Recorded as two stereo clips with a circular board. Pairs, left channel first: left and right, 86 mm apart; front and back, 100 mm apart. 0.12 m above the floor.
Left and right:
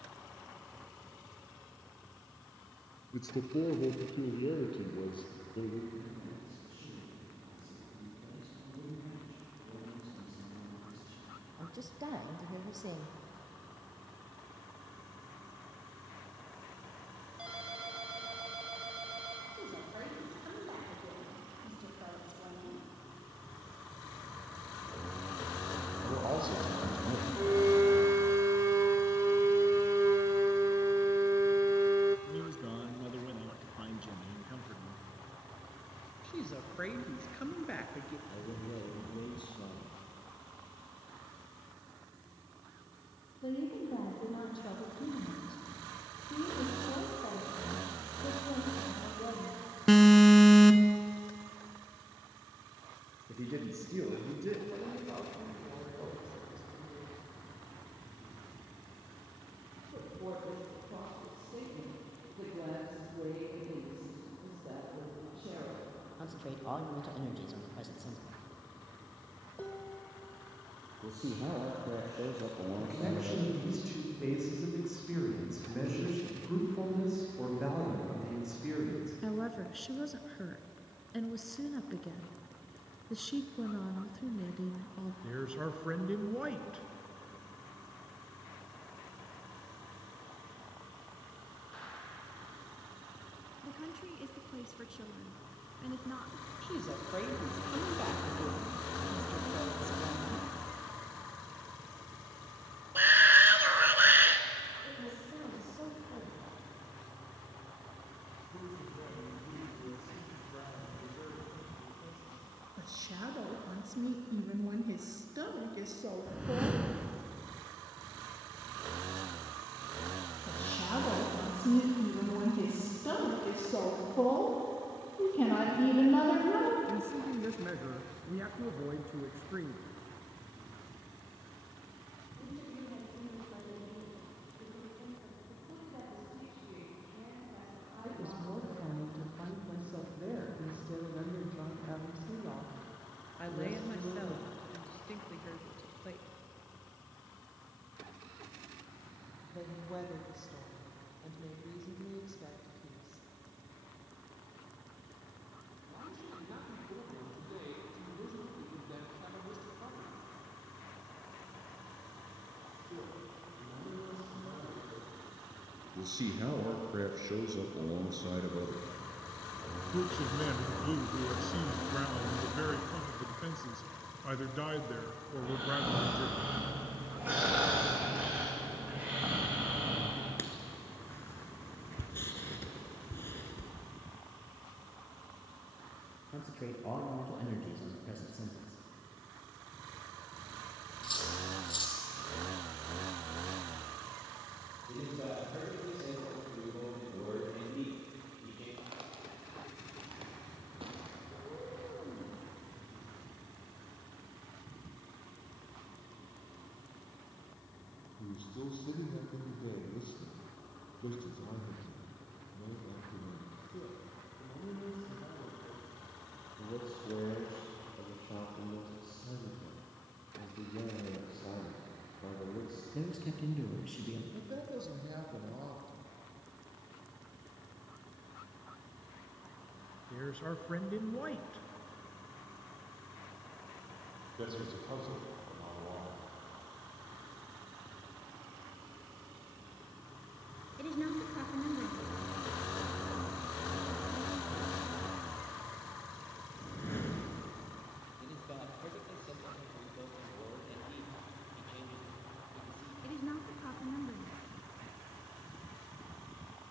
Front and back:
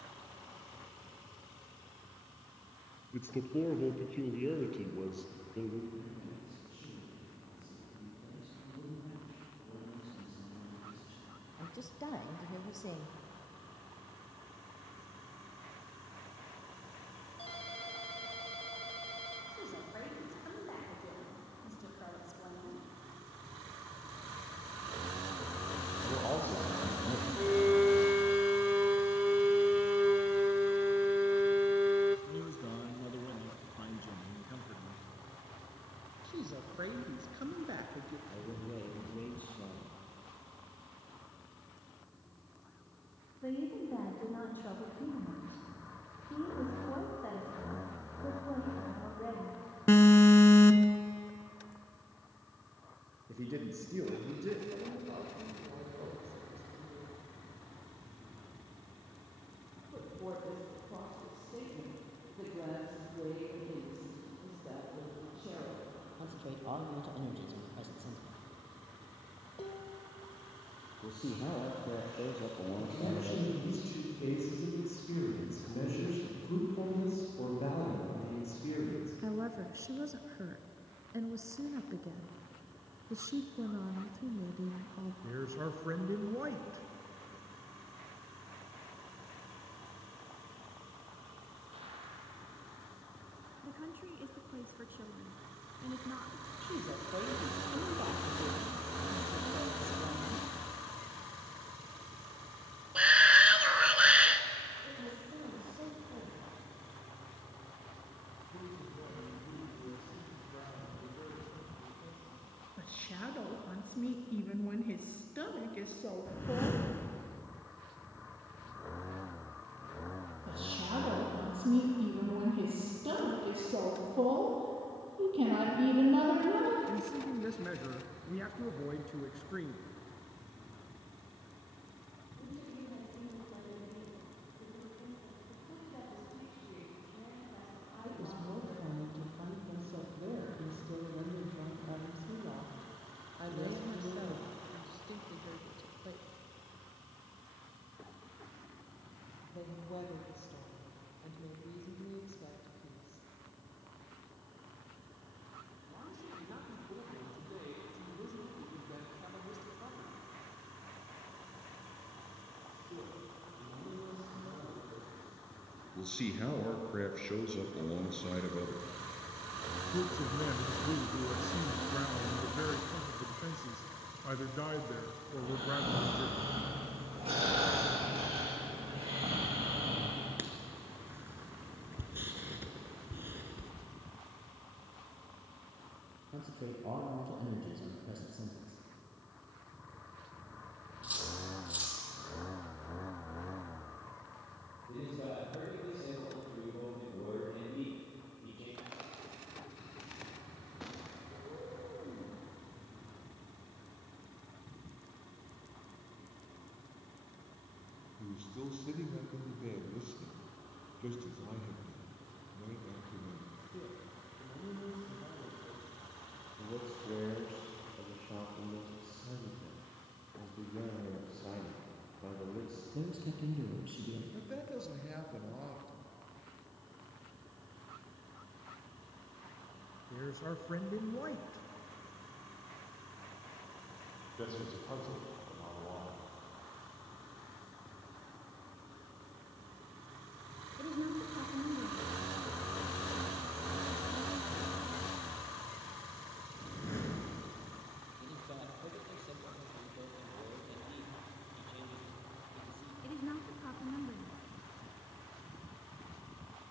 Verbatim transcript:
It's the four-hole peculiarity was they would. I'm just dying to hear you sing. He's afraid he's coming back again, Mister Crow explained. We're also When he was gone, Mother went out to find Jenny and comfort her. She's afraid he's coming back again. I will go very slowly. But even that did not trouble Peanut. He was so satisfied with him already. If he didn't steal it, he did. Put forth this preposterous statement. The grandest way of innocence is that of charity. Concentrate all your mental energies on the present sentiment. We'll see how that crap shows up alongside connection of these two phases of experience measures fruitfulness or value of the experience. However, she wasn't hurt and was soon up again. The sheep went on with her knitting. All There's our friend in white. The country is the place for children, and if not, she's afraid he's coming back again. Mister Crow explained. It was sound so horrible. Bruce was running and blew to a safety ground in the very center of the country. A shadow hunts me even when his stomach is so full. A shadow hunts me even when his stomach is so full, he cannot eat another nut. In seeking this measure, we have to avoid two extremes. Which of you has seen this letter before? The professor, the book that the speech creates and that the It was more common to find myself there instead of under John Adams' hayloft. I lay in my cell and distinctly heard what took place. They have weathered the storm and may reasonably expect peace. Why should it not be formal today to visually condemn cannibalistic property? Still, none of us know what it is. We'll see how our craft shows up alongside of others. Groups of men in blue who had seized ground in the very front of the defenses either died there or were gradually driven. Concentrate all your mental energies on the present sentence. It is uh, perfectly simple to evoke the word and deed. Teaching. He was still sitting up in the bed listening, just as I had been, night after night. Still, the loneliness of our workplace, the lit squares of the shop almost silently, as the young are left silent by the lit those kept indoors should be. But that doesn't happen often. There's our friend in white. That's just a puzzle and not alarm. It is not the proper number of this letter. It is uh, perfectly simple to evoke the word and deed. He changes them. He can see. It is not the proper number in this case.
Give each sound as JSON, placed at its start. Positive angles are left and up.
{"t": 3.1, "sound": "a man speaking", "azimuth_deg": 60, "distance_m": 1.6}
{"t": 5.9, "sound": "a man speaking", "azimuth_deg": -55, "distance_m": 9.0}
{"t": 11.6, "sound": "a woman speaking", "azimuth_deg": -50, "distance_m": 2.0}
{"t": 17.4, "sound": "a ringtone", "azimuth_deg": -10, "distance_m": 3.5}
{"t": 19.5, "sound": "a woman speaking", "azimuth_deg": -60, "distance_m": 5.5}
{"t": 26.0, "sound": "a man speaking", "azimuth_deg": -70, "distance_m": 4.5}
{"t": 27.4, "sound": "a violin", "azimuth_deg": -115, "distance_m": 1.2}
{"t": 32.3, "sound": "a man speaking", "azimuth_deg": -25, "distance_m": 1.2}
{"t": 36.2, "sound": "a woman speaking", "azimuth_deg": 165, "distance_m": 1.8}
{"t": 38.3, "sound": "a man speaking", "azimuth_deg": 75, "distance_m": 3.0}
{"t": 43.4, "sound": "a woman speaking", "azimuth_deg": 70, "distance_m": 5.5}
{"t": 49.9, "sound": "an alarm", "azimuth_deg": 5, "distance_m": 0.7}
{"t": 53.3, "sound": "a man speaking", "azimuth_deg": -130, "distance_m": 2.5}
{"t": 54.7, "sound": "a woman speaking", "azimuth_deg": -170, "distance_m": 5.5}
{"t": 59.8, "sound": "a woman speaking", "azimuth_deg": -100, "distance_m": 5.0}
{"t": 66.2, "sound": "a man speaking", "azimuth_deg": 180, "distance_m": 3.5}
{"t": 69.6, "sound": "dishes clattering", "azimuth_deg": 20, "distance_m": 3.0}
{"t": 71.0, "sound": "a man speaking", "azimuth_deg": -45, "distance_m": 2.5}
{"t": 72.8, "sound": "a man speaking", "azimuth_deg": -5, "distance_m": 7.5}
{"t": 79.2, "sound": "a woman speaking", "azimuth_deg": 180, "distance_m": 1.3}
{"t": 85.2, "sound": "a man speaking", "azimuth_deg": -160, "distance_m": 1.6}
{"t": 91.7, "sound": "a gunshot", "azimuth_deg": 170, "distance_m": 2.0}
{"t": 93.6, "sound": "a woman speaking", "azimuth_deg": -160, "distance_m": 1.1}
{"t": 96.6, "sound": "a woman speaking", "azimuth_deg": 170, "distance_m": 3.0}
{"t": 103.0, "sound": "a shout", "azimuth_deg": -115, "distance_m": 1.3}
{"t": 104.8, "sound": "a woman speaking", "azimuth_deg": -145, "distance_m": 6.5}
{"t": 108.5, "sound": "a man speaking", "azimuth_deg": 30, "distance_m": 7.5}
{"t": 112.8, "sound": "a woman speaking", "azimuth_deg": -70, "distance_m": 2.0}
{"t": 116.2, "sound": "a whoosh", "azimuth_deg": -30, "distance_m": 0.6}
{"t": 120.5, "sound": "a woman speaking", "azimuth_deg": 165, "distance_m": 4.5}
{"t": 126.9, "sound": "a man speaking", "azimuth_deg": -80, "distance_m": 1.2}
{"t": 132.4, "sound": "a woman speaking", "azimuth_deg": -10, "distance_m": 9.0}
{"t": 135.5, "sound": "a woman speaking", "azimuth_deg": -55, "distance_m": 6.0}
{"t": 138.0, "sound": "a woman speaking", "azimuth_deg": -165, "distance_m": 5.0}
{"t": 143.4, "sound": "a woman speaking", "azimuth_deg": 160, "distance_m": 2.5}
{"t": 149.5, "sound": "a woman speaking", "azimuth_deg": -5, "distance_m": 4.0}
{"t": 155.9, "sound": "a man speaking", "azimuth_deg": -125, "distance_m": 5.5}
{"t": 162.7, "sound": "a man speaking", "azimuth_deg": -140, "distance_m": 10.0}
{"t": 165.9, "sound": "a man speaking", "azimuth_deg": -80, "distance_m": 2.5}
{"t": 169.9, "sound": "a man speaking", "azimuth_deg": 10, "distance_m": 1.3}
{"t": 175.4, "sound": "snoring", "azimuth_deg": -160, "distance_m": 8.5}
{"t": 180.4, "sound": "writing", "azimuth_deg": 130, "distance_m": 1.7}
{"t": 186.3, "sound": "a man speaking", "azimuth_deg": 160, "distance_m": 3.0}
{"t": 191.0, "sound": "cutlery clinking", "azimuth_deg": 105, "distance_m": 2.5}
{"t": 194.9, "sound": "a man speaking", "azimuth_deg": -20, "distance_m": 8.0}
{"t": 198.8, "sound": "footsteps", "azimuth_deg": -105, "distance_m": 4.5}
{"t": 201.3, "sound": "a cat meowing", "azimuth_deg": -160, "distance_m": 8.0}
{"t": 208.2, "sound": "a man speaking", "azimuth_deg": 100, "distance_m": 3.5}
{"t": 213.6, "sound": "a man speaking", "azimuth_deg": 70, "distance_m": 3.5}
{"t": 216.6, "sound": "a man speaking", "azimuth_deg": 80, "distance_m": 2.5}
{"t": 222.9, "sound": "a man speaking", "azimuth_deg": 175, "distance_m": 2.5}
{"t": 224.3, "sound": "a man speaking", "azimuth_deg": -100, "distance_m": 2.5}
{"t": 230.1, "sound": "a man speaking", "azimuth_deg": 25, "distance_m": 1.3}
{"t": 234.4, "sound": "a man speaking", "azimuth_deg": -75, "distance_m": 5.5}
{"t": 240.8, "sound": "a woman speaking", "azimuth_deg": 180, "distance_m": 2.0}
{"t": 246.6, "sound": "a whoosh", "azimuth_deg": 45, "distance_m": 1.4}
{"t": 248.2, "sound": "a man speaking", "azimuth_deg": 165, "distance_m": 4.0}
{"t": 253.0, "sound": "a woman speaking", "azimuth_deg": 50, "distance_m": 1.1}